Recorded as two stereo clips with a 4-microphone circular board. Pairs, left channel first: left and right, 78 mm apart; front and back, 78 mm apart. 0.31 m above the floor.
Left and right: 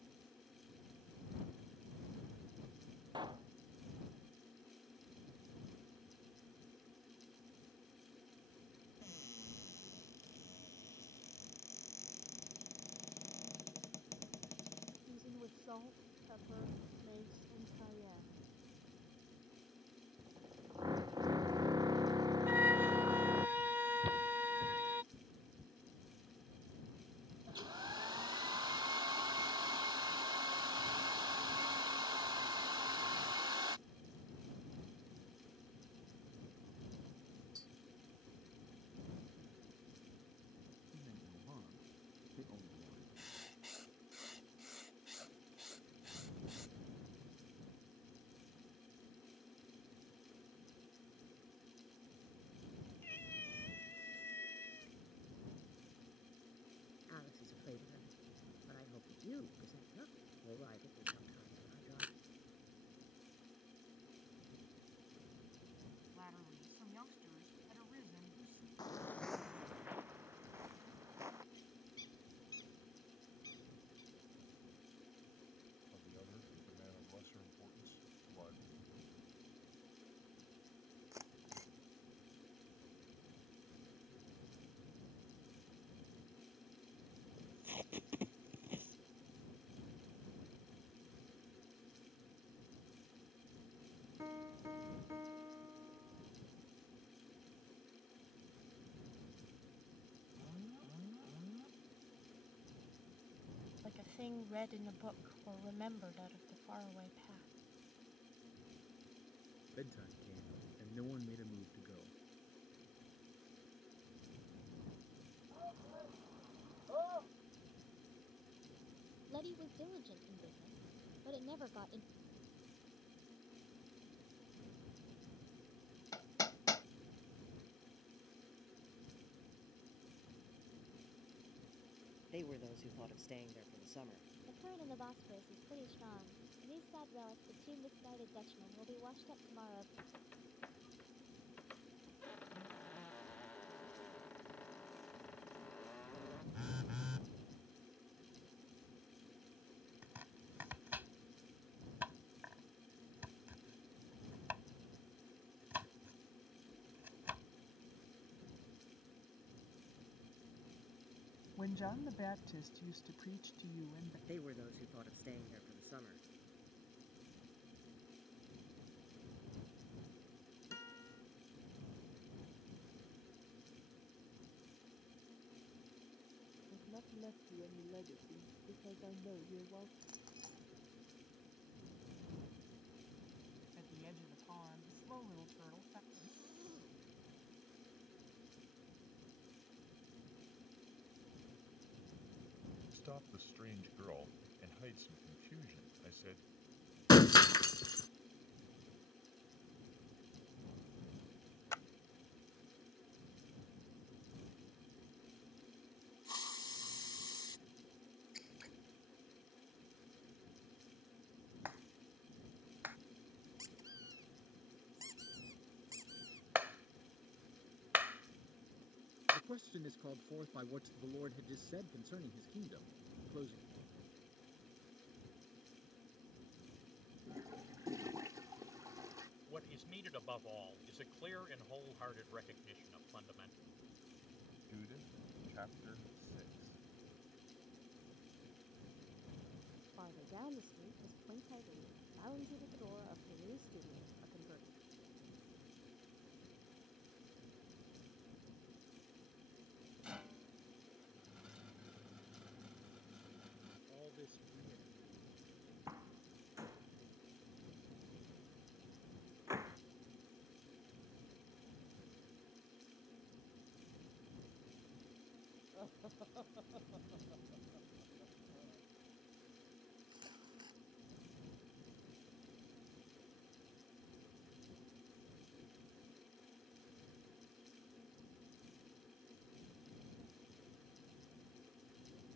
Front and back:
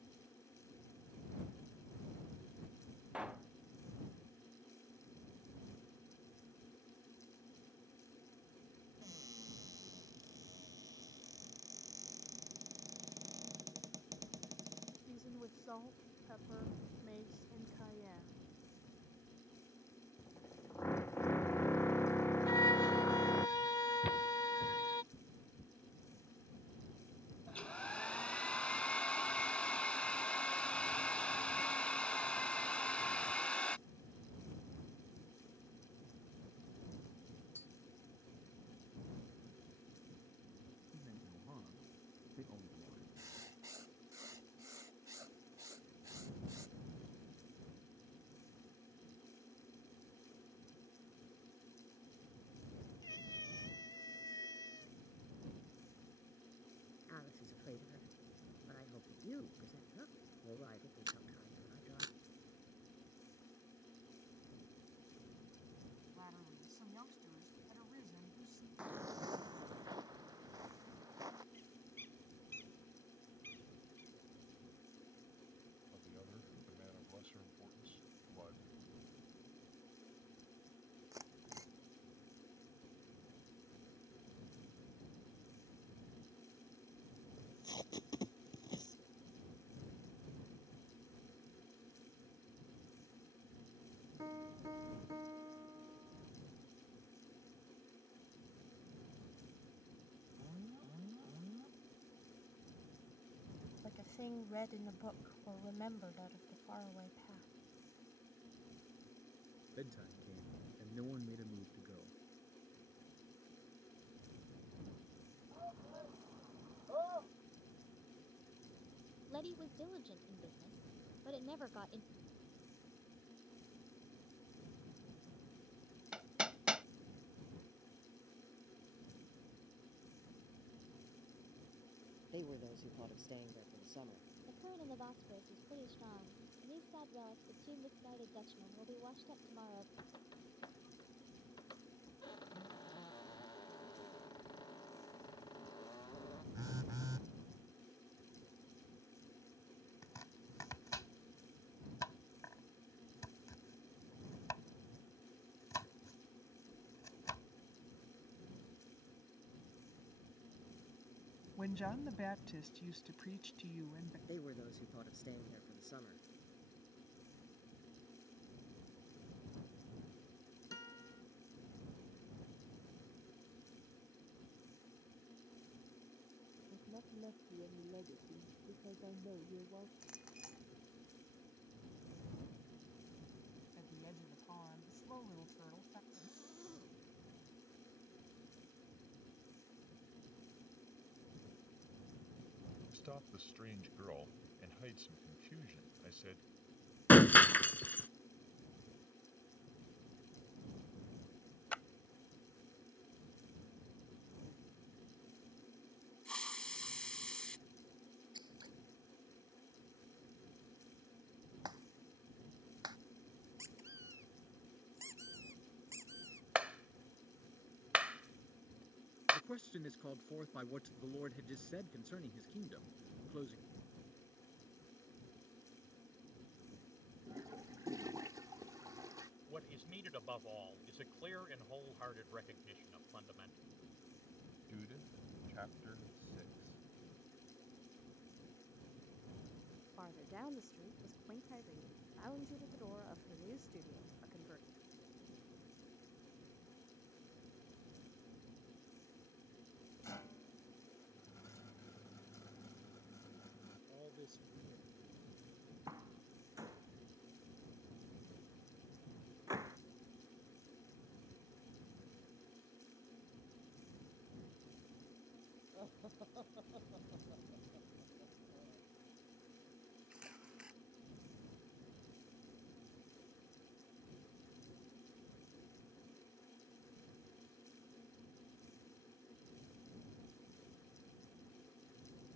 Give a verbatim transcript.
Season with salt, pepper, mace, and cayenne. He meant no harm. They only wanted. Alice is afraid of her, but I hope that you, Cassandra, will ride with me sometimes when I drive. Latterly, some youngsters had arisen who seemed... But the other, the man of lesser importance, fled. Like a thing read in a book or remembered out of the faraway past. Bedtime came, and no one made a move to go. Letty was diligent in business, but it never got in. They were those who thought of staying there for the summer. The current in the Bosporus is pretty strong. A new sad relic, the two misguided Dutchmen, will be washed up tomorrow. When John the Baptist used to preach to you and... They were those who thought of staying there for the summer. I've not left you any legacy because I know you're welcome. At the edge of the pond, the slow little turtle found... To stop the strange girl and hide some confusion, I said, The question is called forth by what the Lord had just said concerning his kingdom. Closing. What is needed above all is a clear and wholehearted recognition of fundamental. Judith, chapter six. Farther down the street was Quint Irene, balancing at the door of her new studio, a convertible. All this wind.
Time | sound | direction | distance
3.1 | a pop | 105° right | ?
9.0 | a cupboard door | 140° left | ?
15.1 | a woman speaking | 95° right | ?
20.2 | a drill | 60° right | ?
22.5 | a violin | 25° right | ?
24.0 | footsteps | 105° right | ?
27.5 | a hair dryer | 75° right | ?
37.5 | tapping | 60° right | ?
40.9 | a man speaking | 125° right | ?
43.2 | writing | 175° right | ?
53.0 | a cat meowing | 30° left | ?
57.1 | a woman speaking | 50° left | ?
61.1 | a camera shutter | 160° right | ?
66.1 | a woman speaking | 155° right | ?
68.8 | footsteps | 105° left | ?
71.5 | a bird | 60° left | ?
75.9 | a man speaking | 120° left | ?
81.1 | a camera shutter | 140° right | ?
87.4 | tape being pulled | 25° right | ?
94.2 | a piano | 140° right | ?
100.4 | an alarm | 150° right | ?
103.8 | a woman speaking | 20° right | ?
109.8 | a man speaking | 145° left | ?
115.5 | a shout | 135° right | ?
119.3 | a woman speaking | 100° right | ?
126.1 | hammering | 105° left | ?
132.3 | a man speaking | 175° right | ?
134.5 | a woman speaking | 170° right | ?
140.0 | a squeak | 20° left | ?
146.5 | a phone buzzing | 170° right | ?
150.0 | chopping | 30° right | ?
156.7 | a splash | 125° right | ?
161.6 | a woman speaking | 85° left | ?
164.3 | a man speaking | 25° right | ?
170.7 | a guitar | 40° left | ?
176.7 | a woman speaking | 170° left | ?
180.0 | a clink | 100° right | ?
183.8 | a woman speaking | 20° right | ?
186.1 | a zipper | 100° right | ?
192.9 | a man speaking | 120° right | ?
197.1 | breaking glass | 65° left | ?
201.7 | a clap | 65° left | ?
206.2 | a hiss | 80° left | ?
208.3 | scissors | 175° right | ?
211.7 | a clap | 155° right | ?
213.6 | a squeak | 130° right | ?
216.6 | a clap | 125° right | ?
219.3 | a man speaking | 80° right | ?
227.3 | a toilet flushing | 135° right | ?
229.5 | a man speaking | 165° right | ?
234.7 | a man speaking | 130° right | ?
240.0 | a woman speaking | 95° right | ?
250.0 | a rattle | 20° right | ?
253.9 | a man speaking | 160° right | ?
255.9 | a door slam | 140° right | ?
265.7 | laughter | 165° right | ?
270.1 | a camera shutter | 100° right | ?